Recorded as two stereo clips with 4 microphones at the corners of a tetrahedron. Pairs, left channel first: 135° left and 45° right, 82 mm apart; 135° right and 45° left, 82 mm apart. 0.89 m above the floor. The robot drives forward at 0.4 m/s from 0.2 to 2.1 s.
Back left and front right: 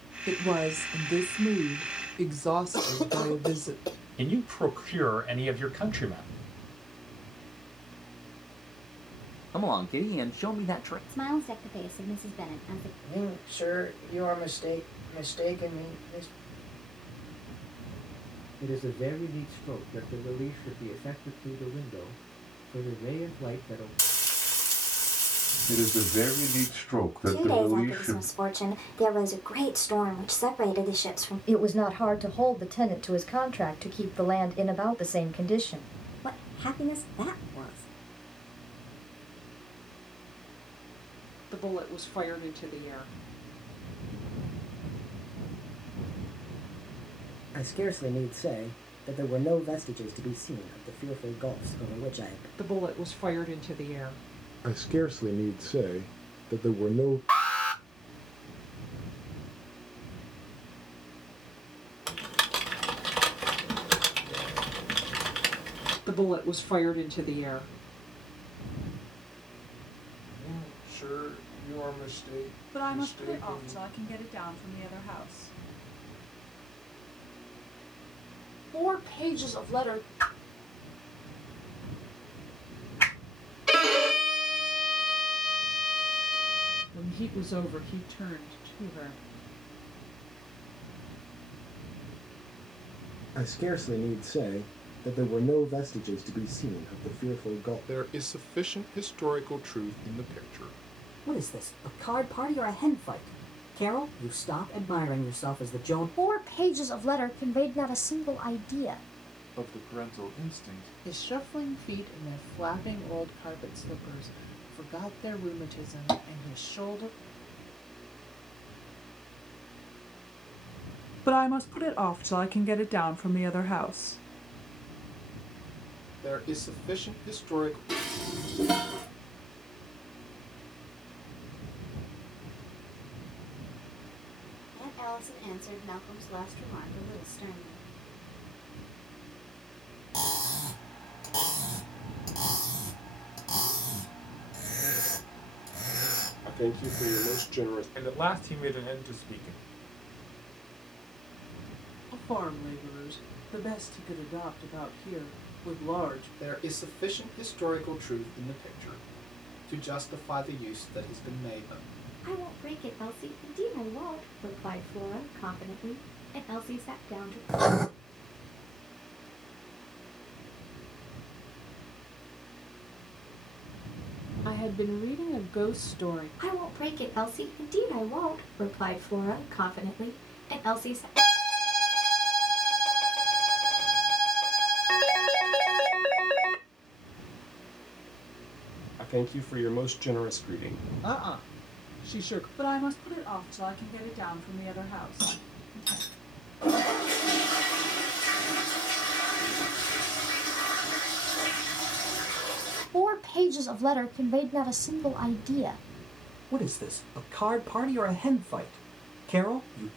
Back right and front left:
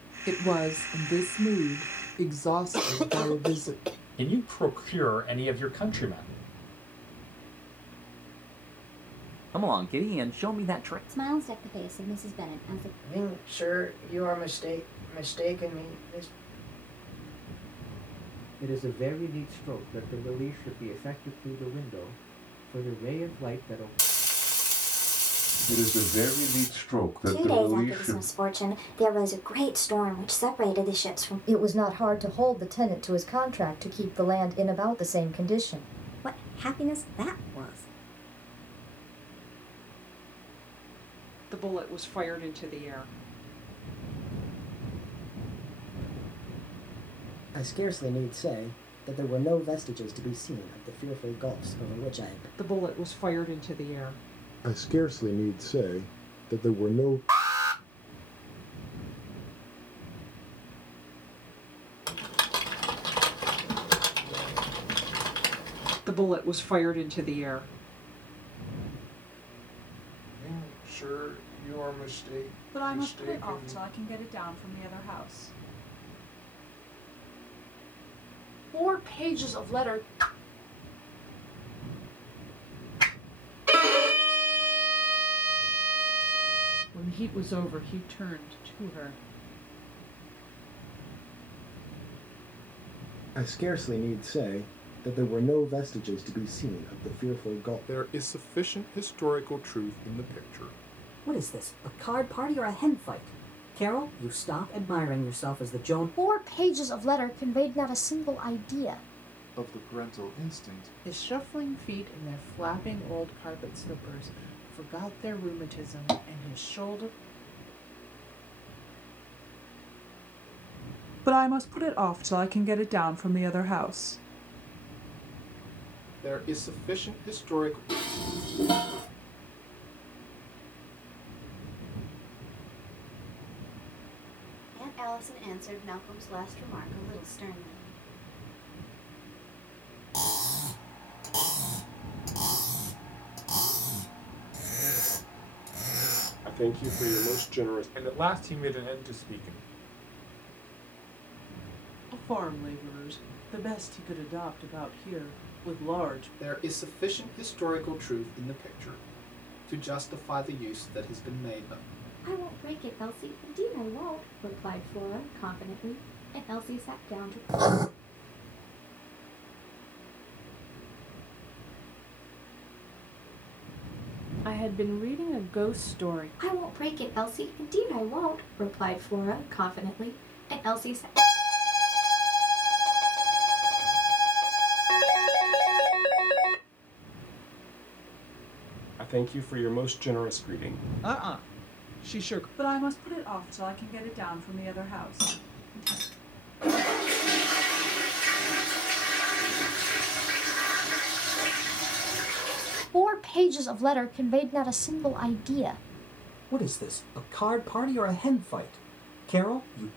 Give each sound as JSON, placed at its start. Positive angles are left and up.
{"t": 0.3, "sound": "a woman speaking", "azimuth_deg": -50, "distance_m": 0.9}
{"t": 2.7, "sound": "a cough", "azimuth_deg": 125, "distance_m": 0.8}
{"t": 4.2, "sound": "a man speaking", "azimuth_deg": -125, "distance_m": 1.6}
{"t": 9.5, "sound": "a man speaking", "azimuth_deg": 100, "distance_m": 0.6}
{"t": 11.1, "sound": "a woman speaking", "azimuth_deg": 70, "distance_m": 0.7}
{"t": 13.0, "sound": "a man speaking", "azimuth_deg": 150, "distance_m": 3.5}
{"t": 18.6, "sound": "a man speaking", "azimuth_deg": 165, "distance_m": 2.0}
{"t": 24.0, "sound": "frying", "azimuth_deg": -175, "distance_m": 2.5}
{"t": 25.7, "sound": "a man speaking", "azimuth_deg": -160, "distance_m": 2.0}
{"t": 27.3, "sound": "a woman speaking", "azimuth_deg": -175, "distance_m": 2.5}
{"t": 31.5, "sound": "a woman speaking", "azimuth_deg": 65, "distance_m": 1.1}
{"t": 36.2, "sound": "a woman speaking", "azimuth_deg": 140, "distance_m": 1.4}
{"t": 41.5, "sound": "a woman speaking", "azimuth_deg": 125, "distance_m": 1.2}
{"t": 47.5, "sound": "a man speaking", "azimuth_deg": -165, "distance_m": 0.8}
{"t": 52.6, "sound": "a woman speaking", "azimuth_deg": -130, "distance_m": 0.7}
{"t": 54.6, "sound": "a man speaking", "azimuth_deg": -120, "distance_m": 0.5}
{"t": 57.3, "sound": "an alarm", "azimuth_deg": 70, "distance_m": 1.1}
{"t": 62.1, "sound": "typing on a keyboard", "azimuth_deg": -135, "distance_m": 1.4}
{"t": 66.1, "sound": "a woman speaking", "azimuth_deg": 125, "distance_m": 2.0}
{"t": 70.3, "sound": "a man speaking", "azimuth_deg": 175, "distance_m": 4.0}
{"t": 72.7, "sound": "a woman speaking", "azimuth_deg": -175, "distance_m": 1.7}
{"t": 78.7, "sound": "a woman speaking", "azimuth_deg": 150, "distance_m": 2.5}
{"t": 80.2, "sound": "a whoosh", "azimuth_deg": -165, "distance_m": 2.0}
{"t": 83.7, "sound": "a violin", "azimuth_deg": 35, "distance_m": 0.8}
{"t": 86.9, "sound": "a woman speaking", "azimuth_deg": 155, "distance_m": 0.8}
{"t": 93.3, "sound": "a man speaking", "azimuth_deg": 160, "distance_m": 1.1}
{"t": 97.9, "sound": "a man speaking", "azimuth_deg": -120, "distance_m": 0.5}
{"t": 101.3, "sound": "a man speaking", "azimuth_deg": 160, "distance_m": 1.6}
{"t": 106.2, "sound": "a woman speaking", "azimuth_deg": -175, "distance_m": 0.9}
{"t": 109.6, "sound": "a man speaking", "azimuth_deg": -160, "distance_m": 1.4}
{"t": 111.0, "sound": "a woman speaking", "azimuth_deg": 165, "distance_m": 1.4}
{"t": 116.1, "sound": "tapping", "azimuth_deg": 130, "distance_m": 1.7}
{"t": 121.3, "sound": "a woman speaking", "azimuth_deg": 85, "distance_m": 0.6}
{"t": 126.2, "sound": "a man speaking", "azimuth_deg": 165, "distance_m": 2.5}
{"t": 127.9, "sound": "dishes clattering", "azimuth_deg": -135, "distance_m": 1.3}
{"t": 134.8, "sound": "a woman speaking", "azimuth_deg": 145, "distance_m": 3.0}
{"t": 140.1, "sound": "cutlery clinking", "azimuth_deg": 175, "distance_m": 2.5}
{"t": 146.4, "sound": "a man speaking", "azimuth_deg": 170, "distance_m": 3.0}
{"t": 147.9, "sound": "a man speaking", "azimuth_deg": 90, "distance_m": 1.2}
{"t": 152.1, "sound": "a woman speaking", "azimuth_deg": 125, "distance_m": 1.8}
{"t": 156.4, "sound": "a man speaking", "azimuth_deg": 160, "distance_m": 3.0}
{"t": 162.2, "sound": "a woman speaking", "azimuth_deg": -160, "distance_m": 1.3}
{"t": 167.5, "sound": "writing", "azimuth_deg": 50, "distance_m": 1.0}
{"t": 174.4, "sound": "a woman speaking", "azimuth_deg": 110, "distance_m": 0.8}
{"t": 176.4, "sound": "a woman speaking", "azimuth_deg": -175, "distance_m": 3.0}
{"t": 181.2, "sound": "a violin", "azimuth_deg": -145, "distance_m": 1.3}
{"t": 184.9, "sound": "a phone ringing", "azimuth_deg": -150, "distance_m": 0.6}
{"t": 189.0, "sound": "a man speaking", "azimuth_deg": 170, "distance_m": 1.4}
{"t": 191.0, "sound": "a woman speaking", "azimuth_deg": 140, "distance_m": 0.9}
{"t": 192.6, "sound": "a woman speaking", "azimuth_deg": 165, "distance_m": 1.9}
{"t": 195.2, "sound": "a rattle", "azimuth_deg": 135, "distance_m": 2.0}
{"t": 196.6, "sound": "a toilet flushing", "azimuth_deg": 150, "distance_m": 3.5}
{"t": 202.9, "sound": "a woman speaking", "azimuth_deg": -35, "distance_m": 0.5}
{"t": 206.5, "sound": "a man speaking", "azimuth_deg": -115, "distance_m": 1.0}